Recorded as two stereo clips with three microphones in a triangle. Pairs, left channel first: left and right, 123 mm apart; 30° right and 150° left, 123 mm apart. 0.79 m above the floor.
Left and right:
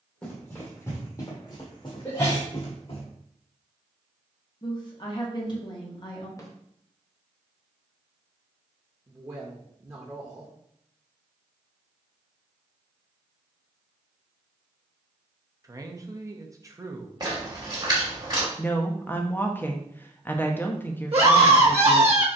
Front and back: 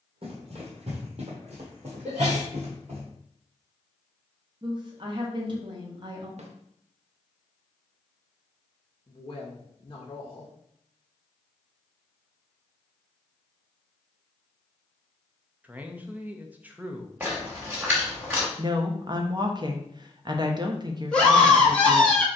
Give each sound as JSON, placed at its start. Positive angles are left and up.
{"t": 0.2, "sound": "running footsteps", "azimuth_deg": 170, "distance_m": 1.2}
{"t": 2.0, "sound": "a sneeze", "azimuth_deg": 150, "distance_m": 1.5}
{"t": 4.6, "sound": "a woman speaking", "azimuth_deg": 120, "distance_m": 0.8}
{"t": 6.4, "sound": "a snare drum", "azimuth_deg": 145, "distance_m": 0.6}
{"t": 9.1, "sound": "a woman speaking", "azimuth_deg": -40, "distance_m": 0.7}
{"t": 15.6, "sound": "a man speaking", "azimuth_deg": -140, "distance_m": 0.5}
{"t": 17.2, "sound": "a splash", "azimuth_deg": -135, "distance_m": 1.5}
{"t": 18.6, "sound": "a woman speaking", "azimuth_deg": 150, "distance_m": 0.5}
{"t": 21.1, "sound": "a scream", "azimuth_deg": -110, "distance_m": 1.3}